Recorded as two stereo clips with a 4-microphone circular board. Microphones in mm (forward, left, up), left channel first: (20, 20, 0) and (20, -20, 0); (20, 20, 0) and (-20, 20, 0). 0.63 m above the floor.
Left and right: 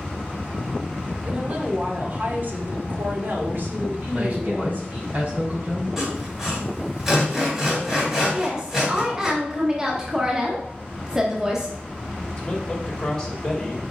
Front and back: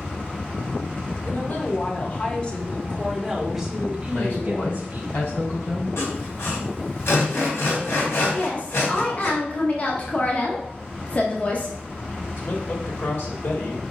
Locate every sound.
1.2 s a woman speaking: 35° right, 1.8 m; by 5.1 s 130° right, 2 m
4.1 s a man speaking: 30° right, 4 m
6.0 s sawing: 10° right, 3 m
8.3 s a woman speaking: 25° right, 1.3 m
12.4 s a man speaking: 20° left, 2.0 m